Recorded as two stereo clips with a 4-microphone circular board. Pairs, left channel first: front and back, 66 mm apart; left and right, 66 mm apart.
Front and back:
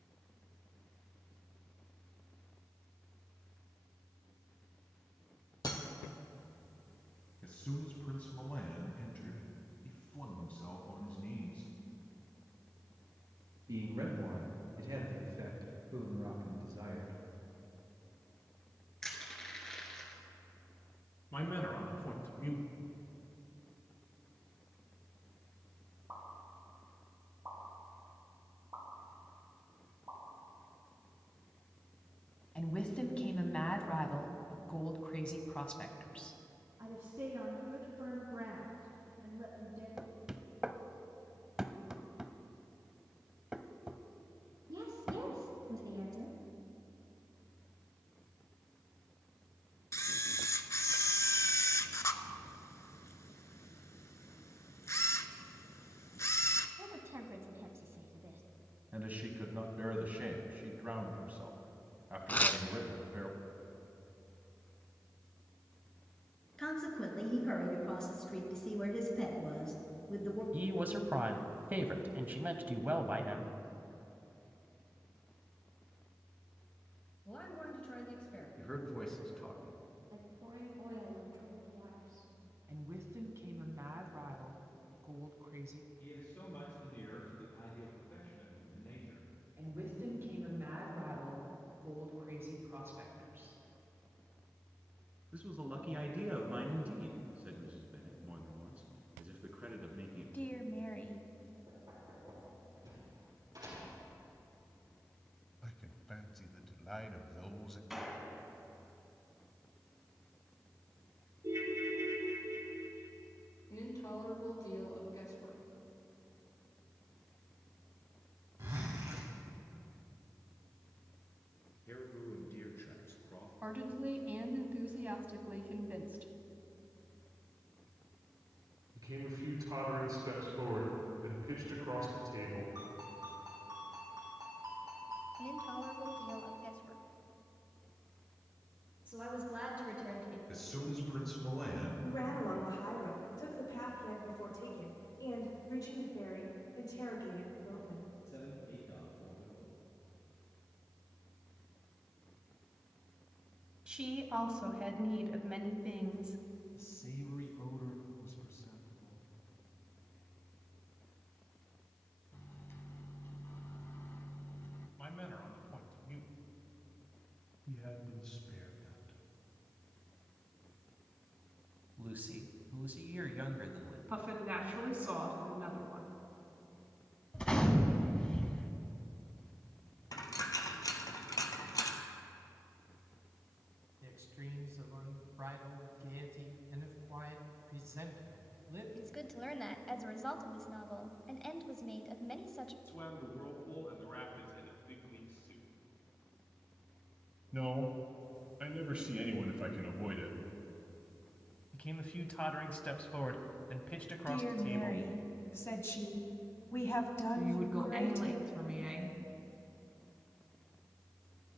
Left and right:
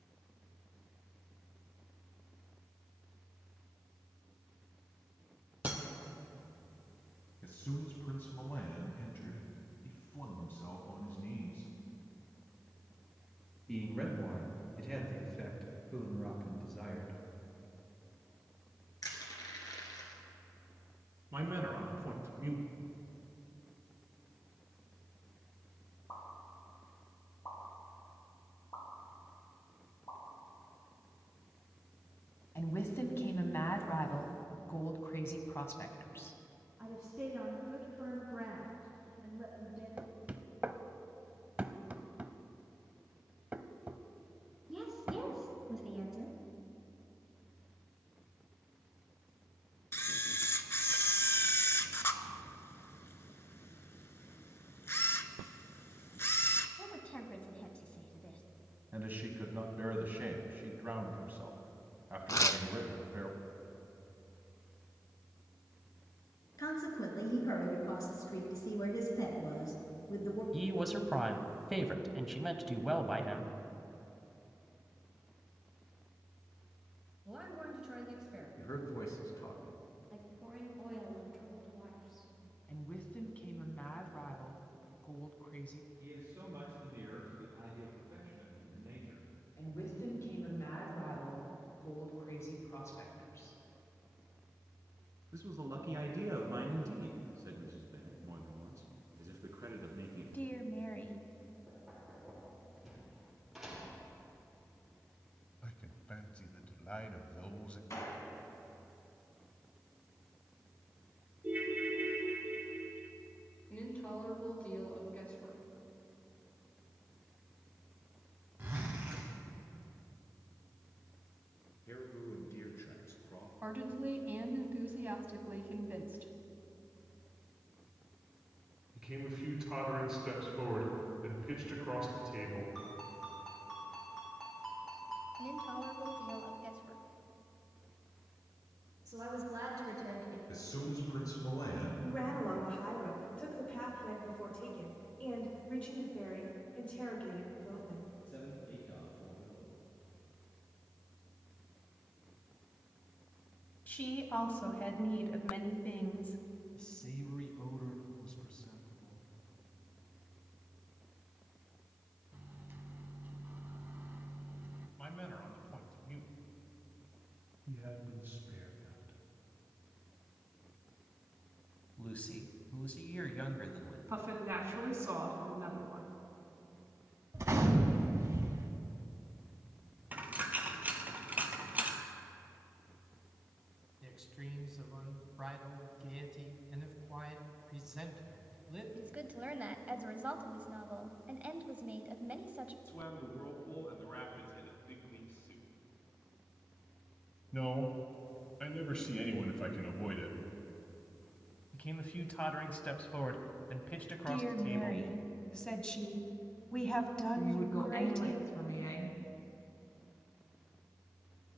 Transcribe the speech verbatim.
As soon as Prince Milan entered, he flung himself on his knees. Being red wine, it had the effect Boone Rawkin desired. My men are on the point of mutiny. And with them came a mad rabble of gold-crazy prospectors. I'd have stayed on good firm ground and let them down. Yes, yes, was the answer. What would Temperance and Hepsy say to this? And as she could not bear the shame, she drowned herself, after having written a farewell. Consequently, he hurried across the street to see where his pet was, with the word. He was her prime favorite, and she meant to do well by him. Well, I'm going to try the experiment. He heard voices talking. Like pouring oil on troubled waters. And with them came a mad rabble of gold-crazy. He is so much the nearer to the ideal perfection of human nature. And with them came a mad rabble of gold-crazy prospectors. This was a lucky idea of mine indeed, said Missus Bennet more than once, as if the credit of making it. Dear Mary. I can fancy the delight of those. An intolerable deal of guesswork. Caribou and deer tracks crossed. Ardently and enthusiastically convinced. He came a few tottering steps forward, then pitched across the table. An intolerable deal of guesswork. So I was glad to return to the... As soon as Prince Milan... He ran along the high road, took the path he had before taken, and, reaching the ferry, interrogated the boatman. Seven, eight dot four point oh. She also had need of many things. The savory odor was perceptible. My men are on the point of mutiny. He had been spared that. Lucy, who was a year younger than Lynn. Puffin naturally saw in another one. The extremes of unbridled gaiety and of quiet resentment lit. It is good to learn that, as a result of this novel, an end was made of many such. Swam the whirlpool and the rapids in a fig leaf suit. No, I never see anyone if I can avoid it. He came a few tottering steps forward, then pitched across Dear the table. Mary, said she, we have done you would go any length for me, eh?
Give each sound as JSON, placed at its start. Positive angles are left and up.
{"t": 5.6, "sound": "breaking glass", "azimuth_deg": -25, "distance_m": 2.0}
{"t": 7.4, "sound": "a man speaking", "azimuth_deg": 55, "distance_m": 1.5}
{"t": 13.7, "sound": "a man speaking", "azimuth_deg": 175, "distance_m": 3.5}
{"t": 19.0, "sound": "crushing", "azimuth_deg": 80, "distance_m": 2.5}
{"t": 21.3, "sound": "a man speaking", "azimuth_deg": -45, "distance_m": 3.0}
{"t": 26.1, "sound": "a pop", "azimuth_deg": 130, "distance_m": 6.5}
{"t": 32.5, "sound": "a woman speaking", "azimuth_deg": 65, "distance_m": 1.5}
{"t": 36.8, "sound": "a woman speaking", "azimuth_deg": -160, "distance_m": 2.5}
{"t": 40.0, "sound": "knocking", "azimuth_deg": -115, "distance_m": 0.7}
{"t": 44.7, "sound": "a woman speaking", "azimuth_deg": -175, "distance_m": 3.0}
{"t": 49.9, "sound": "a camera shutter", "azimuth_deg": 40, "distance_m": 0.7}
{"t": 56.8, "sound": "a woman speaking", "azimuth_deg": 155, "distance_m": 1.3}
{"t": 58.9, "sound": "a man speaking", "azimuth_deg": -130, "distance_m": 1.8}
{"t": 62.3, "sound": "tearing paper", "azimuth_deg": 65, "distance_m": 0.5}
{"t": 66.6, "sound": "a woman speaking", "azimuth_deg": 80, "distance_m": 3.5}
{"t": 70.5, "sound": "a woman speaking", "azimuth_deg": -175, "distance_m": 1.1}
{"t": 77.2, "sound": "a woman speaking", "azimuth_deg": -25, "distance_m": 1.6}
{"t": 78.6, "sound": "a man speaking", "azimuth_deg": 80, "distance_m": 2.5}
{"t": 80.1, "sound": "a woman speaking", "azimuth_deg": -175, "distance_m": 5.0}
{"t": 82.7, "sound": "a woman speaking", "azimuth_deg": 155, "distance_m": 1.7}
{"t": 86.0, "sound": "a man speaking", "azimuth_deg": -45, "distance_m": 4.5}
{"t": 89.6, "sound": "a woman speaking", "azimuth_deg": 130, "distance_m": 5.0}
{"t": 95.3, "sound": "a man speaking", "azimuth_deg": -115, "distance_m": 2.5}
{"t": 100.3, "sound": "a woman speaking", "azimuth_deg": 50, "distance_m": 1.3}
{"t": 101.7, "sound": "knocking", "azimuth_deg": -175, "distance_m": 6.0}
{"t": 105.6, "sound": "a man speaking", "azimuth_deg": 80, "distance_m": 1.0}
{"t": 107.9, "sound": "a gunshot", "azimuth_deg": 95, "distance_m": 2.5}
{"t": 111.4, "sound": "a ringtone", "azimuth_deg": -150, "distance_m": 2.0}
{"t": 113.7, "sound": "a woman speaking", "azimuth_deg": 25, "distance_m": 4.5}
{"t": 118.6, "sound": "a zipper", "azimuth_deg": -150, "distance_m": 3.5}
{"t": 121.9, "sound": "a man speaking", "azimuth_deg": 50, "distance_m": 2.5}
{"t": 123.6, "sound": "a woman speaking", "azimuth_deg": -130, "distance_m": 1.3}
{"t": 128.9, "sound": "a man speaking", "azimuth_deg": -170, "distance_m": 5.0}
{"t": 132.8, "sound": "a ringtone", "azimuth_deg": 175, "distance_m": 4.5}
{"t": 135.4, "sound": "a woman speaking", "azimuth_deg": -40, "distance_m": 1.1}
{"t": 139.1, "sound": "a woman speaking", "azimuth_deg": -110, "distance_m": 3.5}
{"t": 140.5, "sound": "a man speaking", "azimuth_deg": 85, "distance_m": 5.0}
{"t": 142.0, "sound": "a woman speaking", "azimuth_deg": 20, "distance_m": 6.5}
{"t": 148.3, "sound": "a man speaking", "azimuth_deg": 35, "distance_m": 3.0}
{"t": 153.9, "sound": "a woman speaking", "azimuth_deg": 120, "distance_m": 1.3}
{"t": 156.8, "sound": "a man speaking", "azimuth_deg": 20, "distance_m": 1.8}
{"t": 162.3, "sound": "a microwave", "azimuth_deg": -40, "distance_m": 1.1}
{"t": 165.0, "sound": "a man speaking", "azimuth_deg": 40, "distance_m": 1.5}
{"t": 167.7, "sound": "a man speaking", "azimuth_deg": -70, "distance_m": 1.4}
{"t": 172.0, "sound": "a man speaking", "azimuth_deg": 140, "distance_m": 1.3}
{"t": 174.1, "sound": "a woman speaking", "azimuth_deg": -120, "distance_m": 2.5}
{"t": 177.3, "sound": "a gunshot", "azimuth_deg": -70, "distance_m": 1.3}
{"t": 180.1, "sound": "a dropped coin", "azimuth_deg": -25, "distance_m": 1.0}
{"t": 184.0, "sound": "a man speaking", "azimuth_deg": -165, "distance_m": 1.6}
{"t": 188.9, "sound": "a woman speaking", "azimuth_deg": -75, "distance_m": 1.0}
{"t": 192.8, "sound": "a man speaking", "azimuth_deg": 45, "distance_m": 3.0}
{"t": 197.5, "sound": "a man speaking", "azimuth_deg": 145, "distance_m": 1.5}
{"t": 201.7, "sound": "a man speaking", "azimuth_deg": 50, "distance_m": 1.1}
{"t": 204.3, "sound": "a woman speaking", "azimuth_deg": 20, "distance_m": 1.4}
{"t": 207.3, "sound": "a woman speaking", "azimuth_deg": 105, "distance_m": 1.9}